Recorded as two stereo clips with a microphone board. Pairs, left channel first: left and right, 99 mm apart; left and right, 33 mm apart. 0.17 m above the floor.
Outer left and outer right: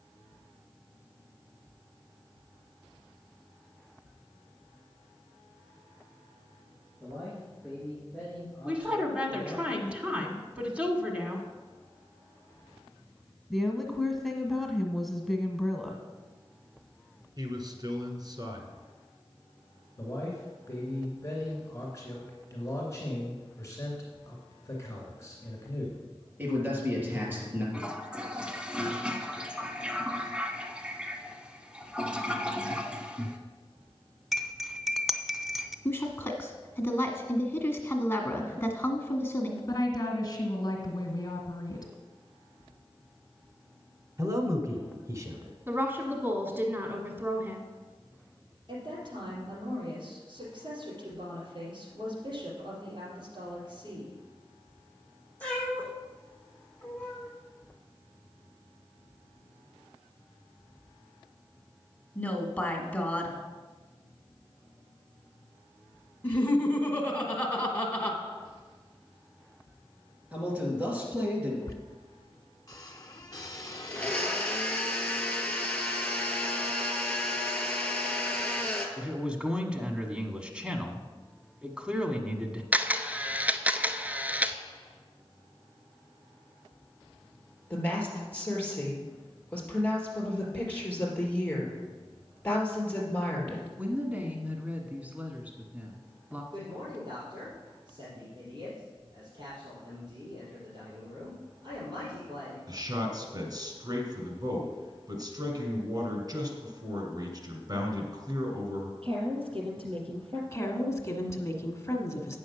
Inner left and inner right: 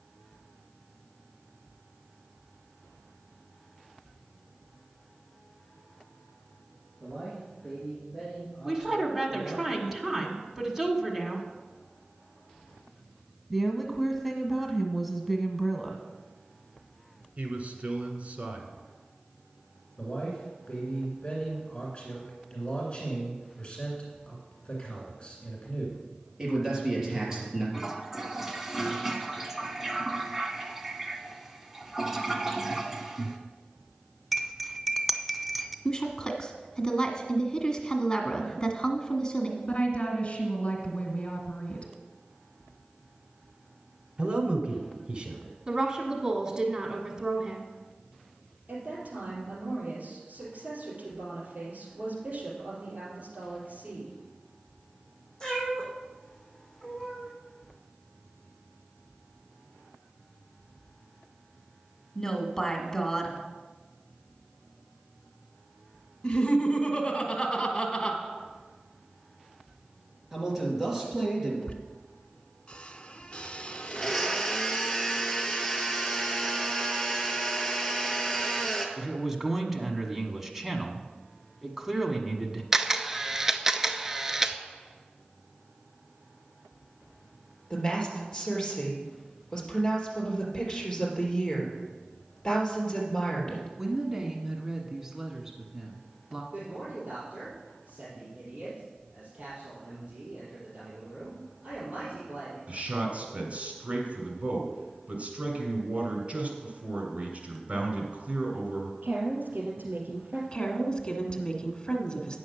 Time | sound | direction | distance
7.0 | a man speaking | 15° right (ahead or behind) | 5 m
8.7 | a woman speaking | 10° right (ahead or behind) | 1.6 m
13.5 | a woman speaking | centre (ahead or behind) | 1.2 m
17.4 | a man speaking | 45° right (ahead or behind) | 1.7 m
20.0 | a man speaking | 35° left (ahead or behind) | 2 m
26.4 | a man speaking | 15° right (ahead or behind) | 4 m
27.7 | a toilet flushing | 10° right (ahead or behind) | 1.0 m
34.3 | cutlery clinking | centre (ahead or behind) | 0.6 m
35.9 | a woman speaking | 25° left (ahead or behind) | 1.5 m
39.7 | a woman speaking | 40° left (ahead or behind) | 1.8 m
44.2 | a man speaking | 35° right (ahead or behind) | 1.2 m
45.7 | a woman speaking | 25° right (ahead or behind) | 1.0 m
48.7 | a woman speaking | 50° right (ahead or behind) | 4.5 m
55.4 | a cat meowing | 20° left (ahead or behind) | 3.5 m
62.1 | a woman speaking | 20° left (ahead or behind) | 1.5 m
66.2 | laughter | 20° left (ahead or behind) | 1.2 m
70.3 | a man speaking | 10° right (ahead or behind) | 3.5 m
71.7 | a squeak | 40° left (ahead or behind) | 0.7 m
73.9 | a blender | 15° left (ahead or behind) | 1.3 m
79.0 | a man speaking | 10° right (ahead or behind) | 1.1 m
82.7 | a camera shutter | 15° right (ahead or behind) | 0.6 m
87.7 | a woman speaking | 20° left (ahead or behind) | 3.5 m
93.8 | a woman speaking | 15° right (ahead or behind) | 1.3 m
96.5 | a man speaking | 45° right (ahead or behind) | 5 m
102.7 | a man speaking | 45° right (ahead or behind) | 2 m
109.0 | a woman speaking | 70° right (ahead or behind) | 4 m
110.5 | a woman speaking | 30° left (ahead or behind) | 1.4 m